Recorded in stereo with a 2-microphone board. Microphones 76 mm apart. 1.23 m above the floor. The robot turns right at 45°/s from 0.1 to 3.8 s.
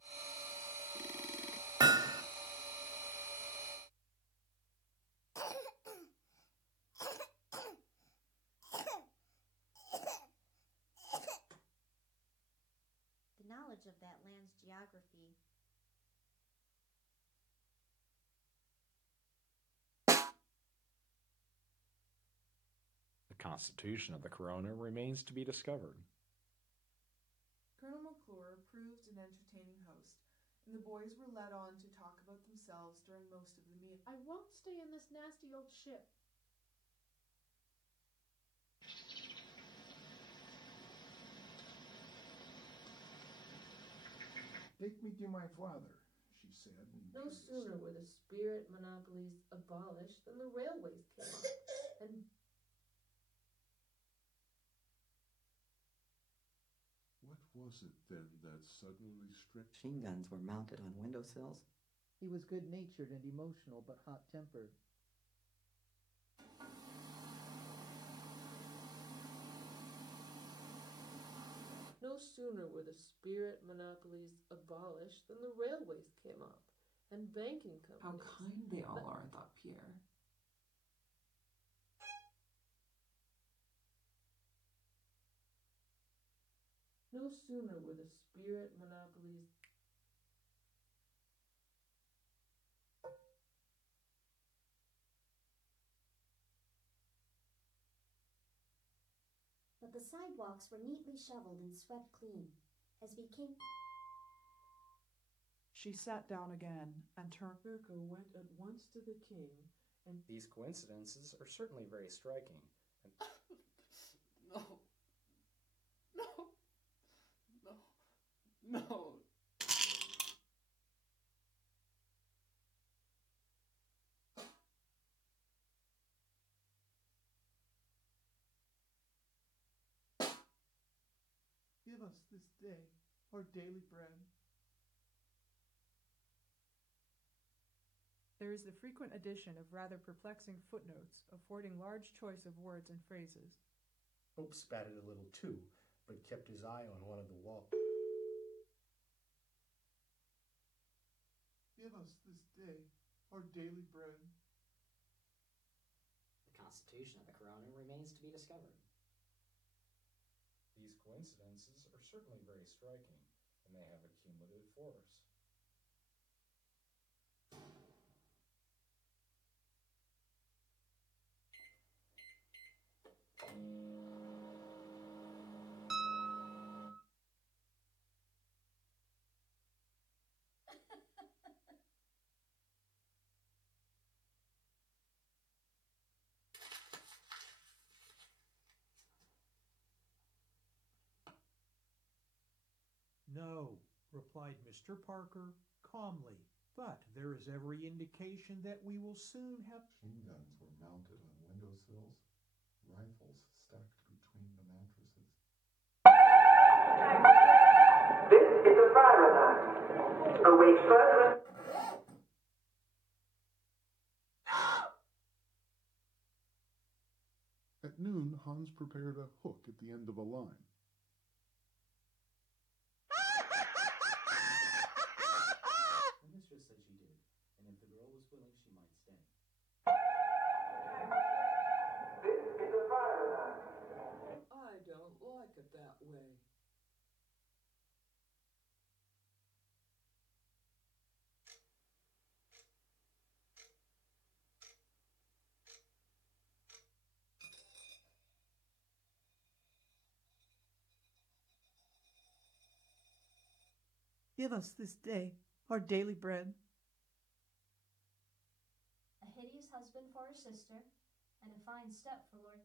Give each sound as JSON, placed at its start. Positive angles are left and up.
{"t": 1.8, "sound": "hammering", "side_deg": -60, "distance_m": 1.2}
{"t": 5.3, "sound": "a cough", "side_deg": 40, "distance_m": 0.8}
{"t": 11.5, "sound": "chopping", "side_deg": -70, "distance_m": 4.0}
{"t": 13.4, "sound": "a woman speaking", "side_deg": 45, "distance_m": 1.2}
{"t": 20.1, "sound": "a snare drum", "side_deg": -40, "distance_m": 0.6}
{"t": 23.3, "sound": "a man speaking", "side_deg": -25, "distance_m": 0.6}
{"t": 27.8, "sound": "a woman speaking", "side_deg": -55, "distance_m": 3.0}
{"t": 34.1, "sound": "a woman speaking", "side_deg": 70, "distance_m": 2.5}
{"t": 38.8, "sound": "a bird", "side_deg": 70, "distance_m": 0.9}
{"t": 44.8, "sound": "a man speaking", "side_deg": 85, "distance_m": 1.6}
{"t": 47.1, "sound": "a woman speaking", "side_deg": -55, "distance_m": 4.0}
{"t": 51.2, "sound": "a baby crying", "side_deg": -55, "distance_m": 4.5}
{"t": 57.2, "sound": "a man speaking", "side_deg": 90, "distance_m": 1.3}
{"t": 59.7, "sound": "a man speaking", "side_deg": 0, "distance_m": 1.6}
{"t": 62.2, "sound": "a man speaking", "side_deg": -60, "distance_m": 0.7}
{"t": 66.4, "sound": "a hair dryer", "side_deg": -65, "distance_m": 2.5}
{"t": 72.0, "sound": "a woman speaking", "side_deg": -75, "distance_m": 1.7}
{"t": 78.0, "sound": "a woman speaking", "side_deg": -85, "distance_m": 3.0}
{"t": 82.0, "sound": "a violin", "side_deg": -35, "distance_m": 0.6}
{"t": 87.1, "sound": "a woman speaking", "side_deg": -60, "distance_m": 3.5}
{"t": 89.6, "sound": "a finger snap", "side_deg": -20, "distance_m": 1.6}
{"t": 93.0, "sound": "dishes clattering", "side_deg": -65, "distance_m": 0.9}
{"t": 99.8, "sound": "a woman speaking", "side_deg": -55, "distance_m": 4.0}
{"t": 103.6, "sound": "a piano", "side_deg": 80, "distance_m": 2.0}
{"t": 105.8, "sound": "a woman speaking", "side_deg": 15, "distance_m": 1.1}
{"t": 107.6, "sound": "a woman speaking", "side_deg": -80, "distance_m": 1.9}
{"t": 110.3, "sound": "a man speaking", "side_deg": -45, "distance_m": 1.2}
{"t": 113.2, "sound": "crying", "side_deg": 55, "distance_m": 1.2}
{"t": 119.6, "sound": "a rattle", "side_deg": -5, "distance_m": 1.0}
{"t": 124.4, "sound": "a snare drum", "side_deg": -55, "distance_m": 5.0}
{"t": 130.2, "sound": "a snare drum", "side_deg": 65, "distance_m": 2.0}
{"t": 131.9, "sound": "a man speaking", "side_deg": 55, "distance_m": 1.2}
{"t": 138.4, "sound": "a woman speaking", "side_deg": -30, "distance_m": 0.9}
{"t": 144.4, "sound": "a man speaking", "side_deg": 45, "distance_m": 1.8}
{"t": 147.7, "sound": "a ringtone", "side_deg": 25, "distance_m": 0.6}
{"t": 151.8, "sound": "a man speaking", "side_deg": -55, "distance_m": 4.0}
{"t": 156.5, "sound": "a man speaking", "side_deg": -45, "distance_m": 3.5}
{"t": 160.8, "sound": "a man speaking", "side_deg": -60, "distance_m": 5.5}
{"t": 167.5, "sound": "a gunshot", "side_deg": -80, "distance_m": 3.0}
{"t": 171.5, "sound": "a microwave", "side_deg": 60, "distance_m": 2.5}
{"t": 175.9, "sound": "a piano", "side_deg": -5, "distance_m": 1.2}
{"t": 180.7, "sound": "a giggle", "side_deg": 70, "distance_m": 3.0}
{"t": 186.5, "sound": "crumpling", "side_deg": -80, "distance_m": 3.5}
{"t": 193.3, "sound": "a man speaking", "side_deg": -45, "distance_m": 0.8}
{"t": 199.9, "sound": "a man speaking", "side_deg": -50, "distance_m": 4.0}
{"t": 206.1, "sound": "a fire alarm", "side_deg": -30, "distance_m": 0.9}
{"t": 211.4, "sound": "a zipper", "side_deg": 70, "distance_m": 3.5}
{"t": 214.5, "sound": "a scream", "side_deg": -50, "distance_m": 2.5}
{"t": 217.8, "sound": "a man speaking", "side_deg": -75, "distance_m": 0.7}
{"t": 223.1, "sound": "laughter", "side_deg": -40, "distance_m": 0.8}
{"t": 226.2, "sound": "a man speaking", "side_deg": -70, "distance_m": 4.5}
{"t": 229.9, "sound": "a fire alarm", "side_deg": -35, "distance_m": 3.5}
{"t": 234.5, "sound": "a woman speaking", "side_deg": -75, "distance_m": 4.0}
{"t": 241.5, "sound": "ticking", "side_deg": -25, "distance_m": 1.8}
{"t": 247.4, "sound": "a dropped coin", "side_deg": -60, "distance_m": 3.5}
{"t": 254.4, "sound": "a man speaking", "side_deg": -35, "distance_m": 0.5}
{"t": 259.2, "sound": "a woman speaking", "side_deg": -55, "distance_m": 5.5}